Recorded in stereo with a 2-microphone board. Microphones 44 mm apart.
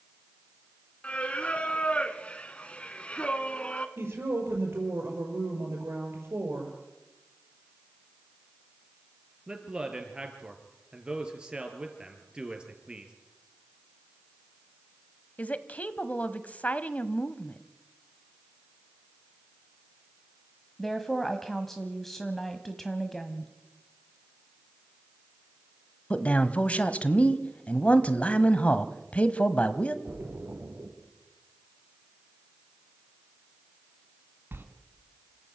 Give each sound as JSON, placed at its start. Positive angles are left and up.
{"t": 1.0, "sound": "singing", "side_deg": 25, "distance_m": 1.4}
{"t": 4.0, "sound": "a woman speaking", "side_deg": -65, "distance_m": 6.0}
{"t": 9.5, "sound": "a man speaking", "side_deg": -20, "distance_m": 4.0}
{"t": 15.4, "sound": "a woman speaking", "side_deg": 30, "distance_m": 1.1}
{"t": 20.8, "sound": "a woman speaking", "side_deg": 5, "distance_m": 1.5}
{"t": 26.1, "sound": "a man speaking", "side_deg": 30, "distance_m": 1.2}
{"t": 30.1, "sound": "a splash", "side_deg": -75, "distance_m": 5.5}
{"t": 34.5, "sound": "a sliding door", "side_deg": -60, "distance_m": 2.0}